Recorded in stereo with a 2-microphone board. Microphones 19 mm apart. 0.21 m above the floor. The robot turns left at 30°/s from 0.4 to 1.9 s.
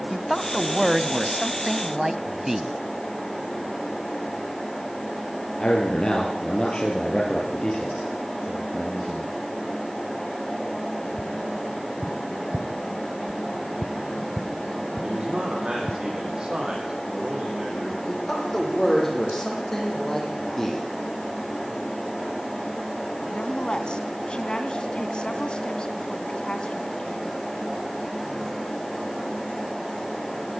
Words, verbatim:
He thought the words were something like thee. I remember now, but I'm not sure that I recollect the details. He's not a man of even size. He thought the words were something like thee. Nevertheless, she managed to take several steps before the catastrophe came.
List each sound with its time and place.
0.1 s a man speaking: 5° left (ahead or behind), 1.1 m; by 2.8 s 15° right (ahead or behind), 1.1 m
5.6 s a man speaking: 35° left (ahead or behind), 4.5 m
11.2 s tapping: 35° right (ahead or behind), 1.4 m
15.0 s a man speaking: 40° right (ahead or behind), 8.5 m
18.1 s a man speaking: 20° left (ahead or behind), 9 m
23.3 s a woman speaking: 45° left (ahead or behind), 2.5 m